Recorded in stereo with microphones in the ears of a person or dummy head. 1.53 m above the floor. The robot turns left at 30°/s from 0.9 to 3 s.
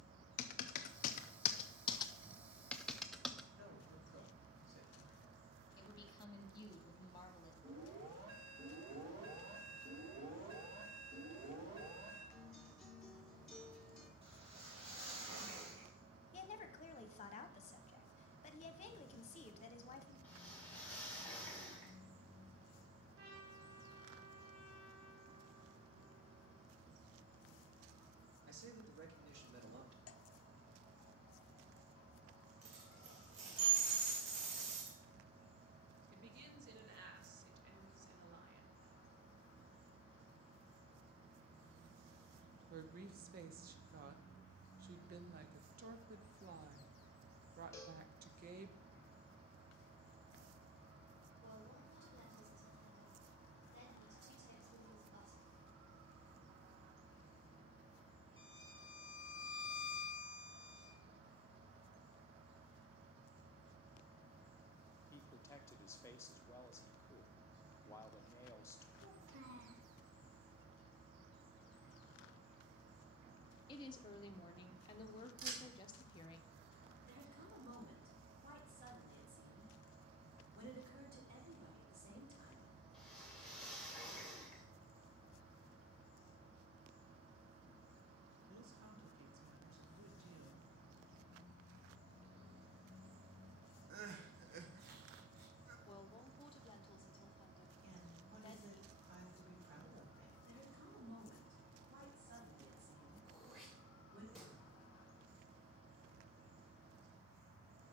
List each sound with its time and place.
0.4 s typing on a keyboard: 55° left (ahead or behind), 0.6 m; by 3.4 s centre (ahead or behind), 0.6 m
3.5 s a woman speaking: 65° right (ahead or behind), 3 m
5.8 s a woman speaking: 25° left (ahead or behind), 1.4 m
7.6 s an alarm: 35° right (ahead or behind), 2.5 m
12.3 s a guitar: 5° left (ahead or behind), 1.4 m
14.2 s a whoosh: 35° right (ahead or behind), 2 m
16.3 s a woman speaking: 45° left (ahead or behind), 0.9 m
20.2 s a whoosh: 15° left (ahead or behind), 2 m
23.1 s a trumpet: 30° right (ahead or behind), 2 m
28.5 s a man speaking: 70° right (ahead or behind), 2.5 m
30.1 s dripping: 70° left (ahead or behind), 0.6 m
32.6 s a dropped coin: 40° right (ahead or behind), 2 m
36.1 s a woman speaking: 60° right (ahead or behind), 1.5 m
42.7 s a woman speaking: 55° right (ahead or behind), 0.8 m
47.7 s a cowbell: 15° left (ahead or behind), 1.2 m
51.4 s a woman speaking: 75° right (ahead or behind), 3 m
58.4 s a violin: 30° right (ahead or behind), 1.5 m
65.1 s a man speaking: 15° left (ahead or behind), 0.8 m
69.0 s a child speaking: 75° right (ahead or behind), 2.5 m
73.7 s a woman speaking: 25° left (ahead or behind), 0.8 m
75.4 s a crack: 55° right (ahead or behind), 2 m
77.1 s a woman speaking: 55° right (ahead or behind), 3.5 m
82.9 s a whoosh: 5° left (ahead or behind), 2 m
88.5 s a woman speaking: 80° right, 1.1 m
93.9 s crying: 60° right (ahead or behind), 1.0 m
95.9 s a woman speaking: 30° left (ahead or behind), 0.8 m
97.8 s a woman speaking: 50° right (ahead or behind), 4.5 m
100.5 s a woman speaking: 60° right (ahead or behind), 3.5 m
103.2 s throat clearing: 5° left (ahead or behind), 3 m